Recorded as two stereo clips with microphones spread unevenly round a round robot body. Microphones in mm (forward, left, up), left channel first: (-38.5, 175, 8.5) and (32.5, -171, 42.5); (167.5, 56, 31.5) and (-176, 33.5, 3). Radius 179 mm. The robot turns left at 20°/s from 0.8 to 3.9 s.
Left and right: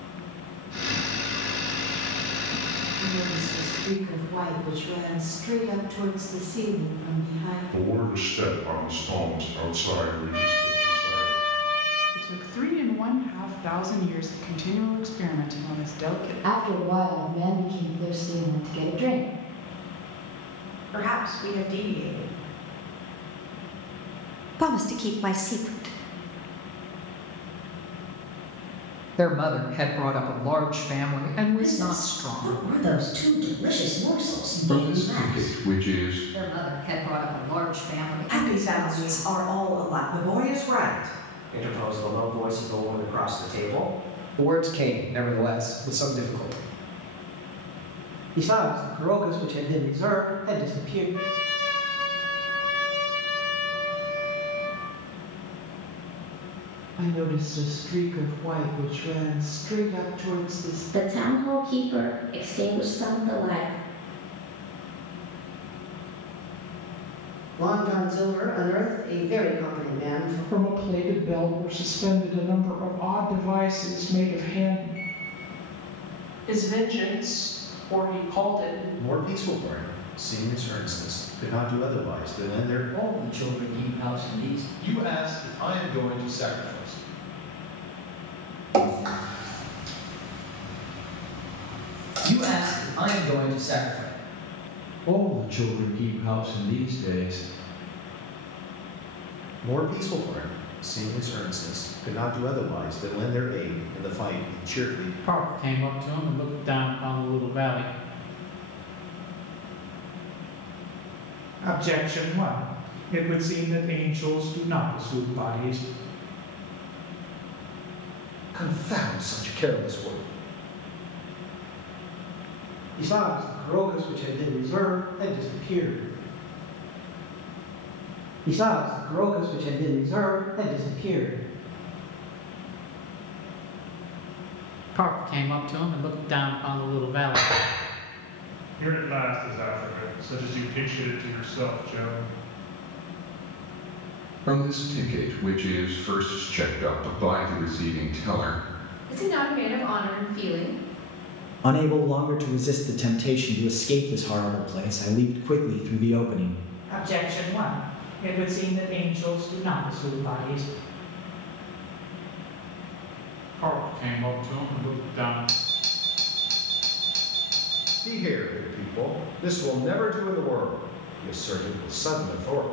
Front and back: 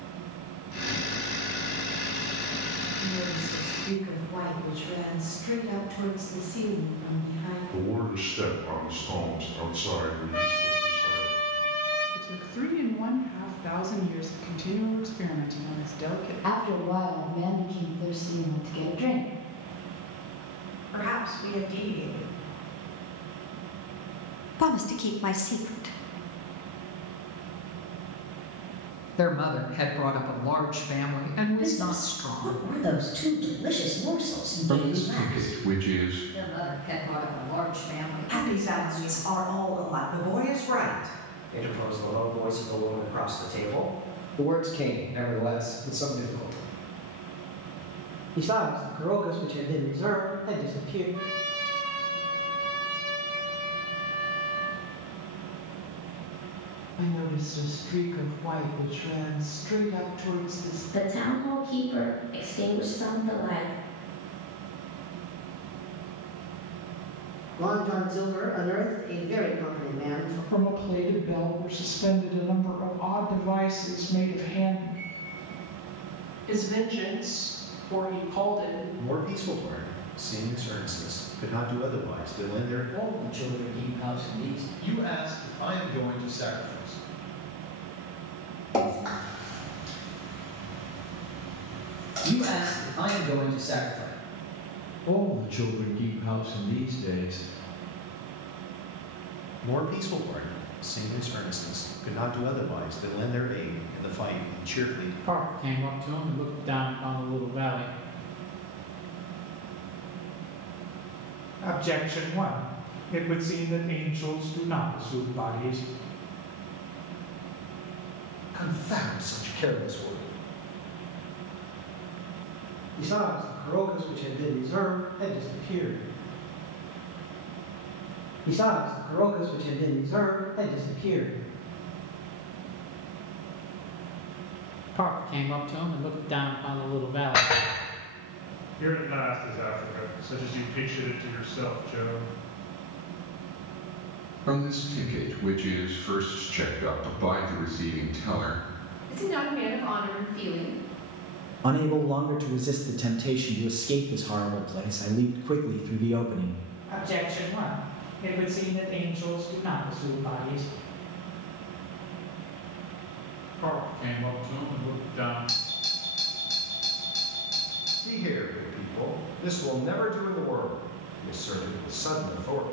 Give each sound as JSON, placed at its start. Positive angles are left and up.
{"t": 3.0, "sound": "a woman speaking", "azimuth_deg": -10, "distance_m": 2.0}
{"t": 7.7, "sound": "a man speaking", "azimuth_deg": -90, "distance_m": 1.2}
{"t": 10.3, "sound": "a trumpet", "azimuth_deg": -30, "distance_m": 1.5}
{"t": 12.2, "sound": "a woman speaking", "azimuth_deg": 70, "distance_m": 0.7}
{"t": 16.4, "sound": "a woman speaking", "azimuth_deg": -30, "distance_m": 0.8}
{"t": 20.9, "sound": "a woman speaking", "azimuth_deg": 45, "distance_m": 1.5}
{"t": 24.6, "sound": "a woman speaking", "azimuth_deg": 15, "distance_m": 0.6}
{"t": 29.2, "sound": "a woman speaking", "azimuth_deg": 20, "distance_m": 0.6}
{"t": 31.6, "sound": "a woman speaking", "azimuth_deg": -90, "distance_m": 2.0}
{"t": 34.7, "sound": "a man speaking", "azimuth_deg": 175, "distance_m": 0.6}
{"t": 36.3, "sound": "a woman speaking", "azimuth_deg": -60, "distance_m": 0.7}
{"t": 38.3, "sound": "a woman speaking", "azimuth_deg": 55, "distance_m": 1.6}
{"t": 40.1, "sound": "a man speaking", "azimuth_deg": -35, "distance_m": 1.6}
{"t": 44.4, "sound": "a man speaking", "azimuth_deg": -70, "distance_m": 0.8}
{"t": 48.4, "sound": "a man speaking", "azimuth_deg": -110, "distance_m": 0.9}
{"t": 51.1, "sound": "a trumpet", "azimuth_deg": 110, "distance_m": 0.6}
{"t": 57.0, "sound": "a woman speaking", "azimuth_deg": 0, "distance_m": 0.7}
{"t": 60.9, "sound": "a woman speaking", "azimuth_deg": -30, "distance_m": 1.4}
{"t": 67.6, "sound": "a man speaking", "azimuth_deg": 90, "distance_m": 1.9}
{"t": 70.5, "sound": "a woman speaking", "azimuth_deg": 10, "distance_m": 1.3}
{"t": 75.0, "sound": "a microwave", "azimuth_deg": 90, "distance_m": 1.2}
{"t": 76.5, "sound": "a woman speaking", "azimuth_deg": 125, "distance_m": 2.0}
{"t": 79.0, "sound": "a man speaking", "azimuth_deg": 130, "distance_m": 2.0}
{"t": 82.9, "sound": "a man speaking", "azimuth_deg": -70, "distance_m": 1.7}
{"t": 84.8, "sound": "a man speaking", "azimuth_deg": 65, "distance_m": 2.0}
{"t": 88.7, "sound": "dripping", "azimuth_deg": -90, "distance_m": 1.4}
{"t": 92.2, "sound": "a man speaking", "azimuth_deg": -100, "distance_m": 1.8}
{"t": 95.1, "sound": "a man speaking", "azimuth_deg": 55, "distance_m": 0.7}
{"t": 99.6, "sound": "a man speaking", "azimuth_deg": 25, "distance_m": 0.8}
{"t": 105.2, "sound": "a man speaking", "azimuth_deg": 110, "distance_m": 0.8}
{"t": 111.6, "sound": "a man speaking", "azimuth_deg": -90, "distance_m": 0.8}
{"t": 118.5, "sound": "a man speaking", "azimuth_deg": 15, "distance_m": 1.1}
{"t": 123.0, "sound": "a man speaking", "azimuth_deg": 130, "distance_m": 1.8}
{"t": 128.5, "sound": "a man speaking", "azimuth_deg": -5, "distance_m": 1.0}
{"t": 134.9, "sound": "a man speaking", "azimuth_deg": 75, "distance_m": 0.6}
{"t": 137.3, "sound": "dishes clattering", "azimuth_deg": 0, "distance_m": 0.6}
{"t": 138.8, "sound": "a man speaking", "azimuth_deg": -50, "distance_m": 1.5}
{"t": 144.5, "sound": "a man speaking", "azimuth_deg": -145, "distance_m": 1.1}
{"t": 149.1, "sound": "a woman speaking", "azimuth_deg": 90, "distance_m": 2.0}
{"t": 151.6, "sound": "a man speaking", "azimuth_deg": 135, "distance_m": 0.6}
{"t": 156.9, "sound": "a man speaking", "azimuth_deg": 95, "distance_m": 1.6}
{"t": 163.6, "sound": "a man speaking", "azimuth_deg": -55, "distance_m": 1.4}
{"t": 165.5, "sound": "a doorbell", "azimuth_deg": -80, "distance_m": 0.8}
{"t": 168.1, "sound": "a man speaking", "azimuth_deg": 50, "distance_m": 1.2}